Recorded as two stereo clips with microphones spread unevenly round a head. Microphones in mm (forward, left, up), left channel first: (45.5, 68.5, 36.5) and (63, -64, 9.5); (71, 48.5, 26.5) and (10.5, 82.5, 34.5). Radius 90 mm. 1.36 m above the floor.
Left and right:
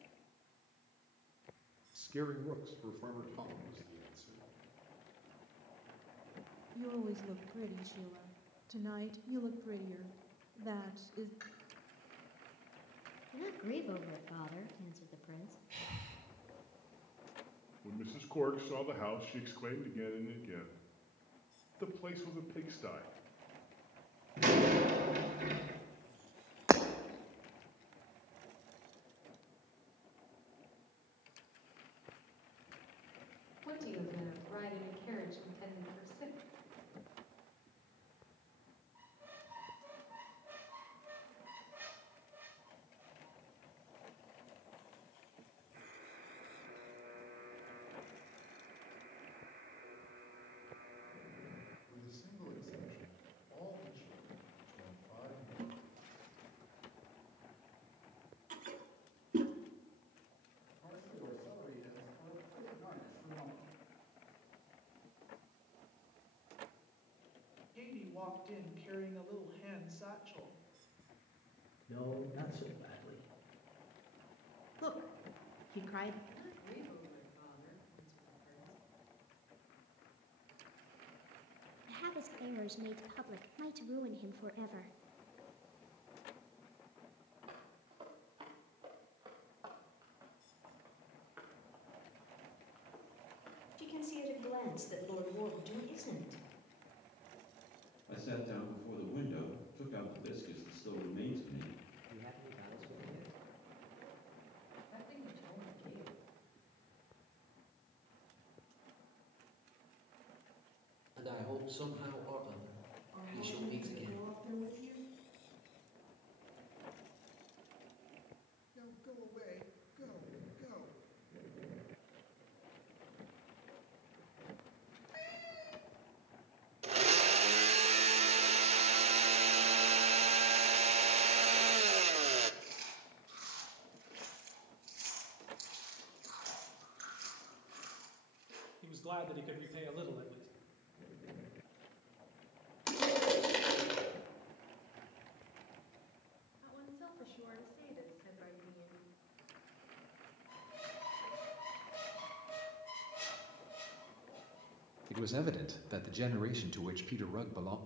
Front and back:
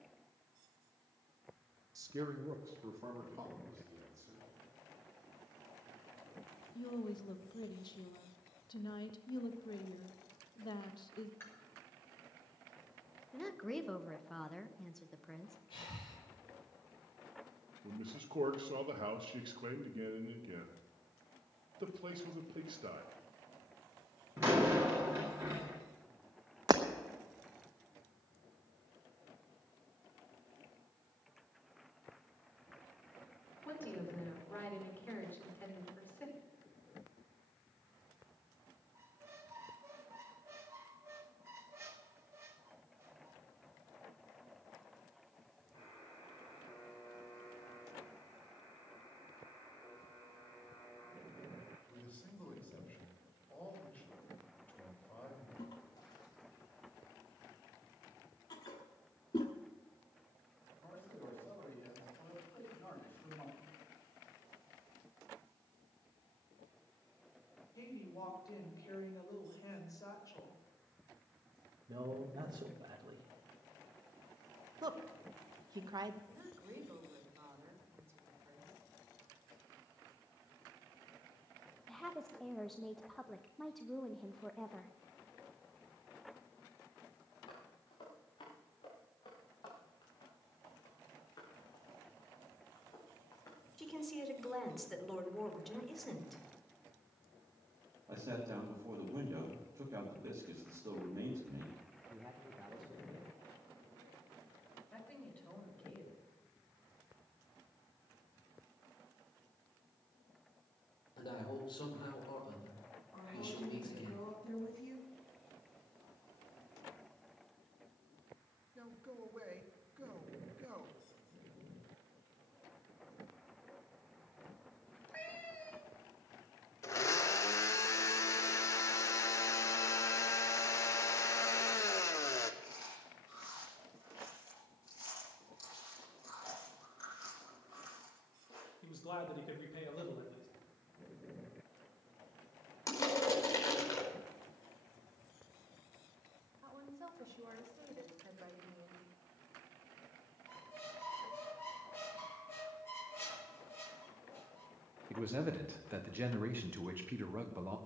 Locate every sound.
1.9 s a man speaking: 160° right, 0.8 m; by 4.5 s 140° right, 3 m
6.8 s a woman speaking: 15° right, 1.3 m
11.4 s chewing: 30° left, 6.5 m
13.3 s a woman speaking: 55° left, 1.2 m
15.7 s breathing: 55° right, 7 m
17.8 s a man speaking: 175° left, 1.2 m
24.4 s a door slam: 135° right, 1.9 m
26.7 s breaking glass: 160° right, 0.7 m
33.6 s a woman speaking: 35° left, 5 m
39.0 s a squeak: 170° right, 0.7 m
45.7 s a buzzer: 95° right, 5 m
51.9 s a man speaking: 40° left, 5.5 m
55.6 s a toilet flushing: 70° right, 1.1 m
60.8 s a man speaking: 35° left, 7.5 m
67.8 s a woman speaking: 5° left, 5 m
71.9 s a man speaking: 125° left, 1.5 m
74.8 s a woman speaking: 125° left, 1.5 m
76.3 s a woman speaking: 95° left, 4.5 m
81.9 s a woman speaking: 120° right, 0.9 m
87.5 s footsteps: 35° right, 7.5 m; by 93.6 s 15° left, 6 m
93.8 s a woman speaking: 60° left, 4 m
98.1 s a man speaking: 110° left, 3 m
102.1 s a man speaking: 125° right, 1.1 m
104.8 s a man speaking: 40° left, 5.5 m
111.2 s a man speaking: 30° right, 4 m
113.1 s a woman speaking: 60° right, 8 m
118.8 s a man speaking: 85° left, 2 m
124.9 s a cat meowing: 40° left, 3 m
126.8 s a blender: 65° right, 0.7 m
132.6 s chewing: 100° right, 6.5 m
138.8 s a man speaking: 30° right, 2.0 m
142.9 s crushing: 15° left, 5 m
146.6 s a woman speaking: 110° left, 2.5 m
150.5 s a squeak: 30° left, 7 m
155.1 s a man speaking: 140° right, 1.0 m